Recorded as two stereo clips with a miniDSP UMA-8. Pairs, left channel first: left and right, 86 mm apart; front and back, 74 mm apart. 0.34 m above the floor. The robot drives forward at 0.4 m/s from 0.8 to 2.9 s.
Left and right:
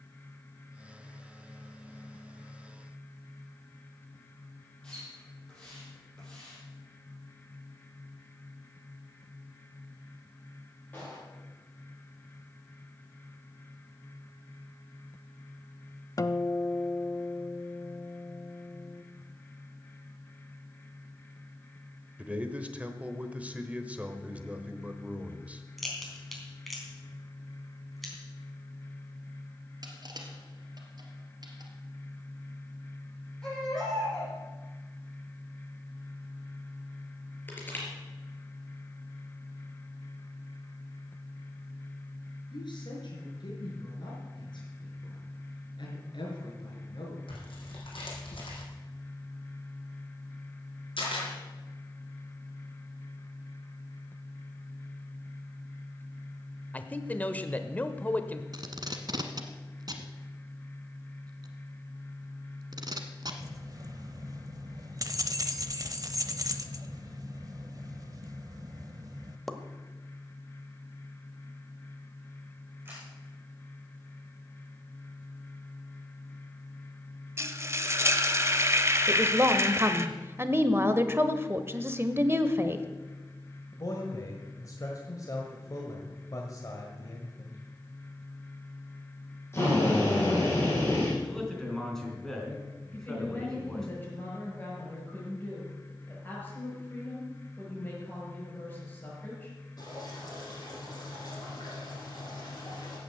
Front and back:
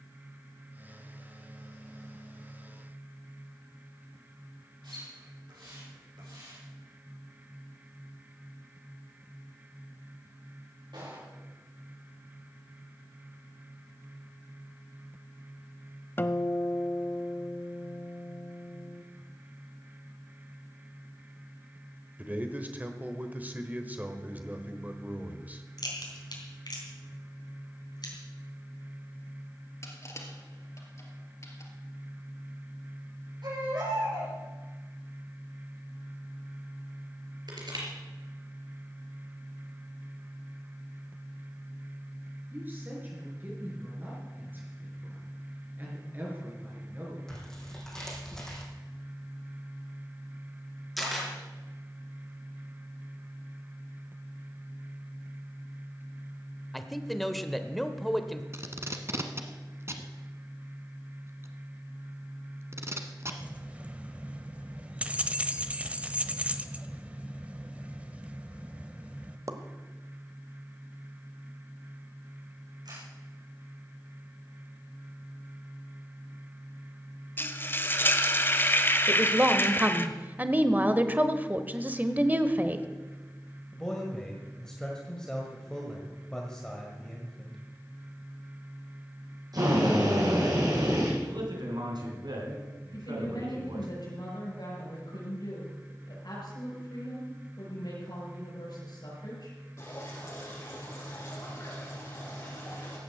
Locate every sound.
4.8 s a splash: 170° left, 7.5 m
10.9 s a gunshot: 165° left, 7.5 m
16.2 s a guitar: 55° left, 0.7 m
22.2 s a man speaking: 145° right, 1.2 m
25.8 s a crack: straight ahead, 3.5 m
29.8 s crushing: 50° right, 2 m
33.4 s a baby crying: 170° left, 8 m
37.5 s crushing: 160° left, 4 m
42.5 s a woman speaking: 115° left, 5 m
47.3 s tearing paper: 80° left, 5 m
51.0 s a camera shutter: 90° left, 5 m
56.7 s a man speaking: 85° left, 0.9 m
58.5 s tape being pulled: 125° right, 1.2 m
63.4 s keys jangling: 115° right, 0.9 m
69.5 s a pop: straight behind, 1.0 m
72.8 s a camera shutter: 160° right, 8.5 m
77.4 s frying: 45° right, 0.9 m
79.1 s a woman speaking: 130° right, 1.0 m
83.7 s a man speaking: 80° left, 1.8 m
89.5 s a drill: 150° left, 7 m
91.2 s a man speaking: 175° left, 4 m
92.9 s a woman speaking: 25° left, 6 m
99.8 s dripping: 50° left, 6 m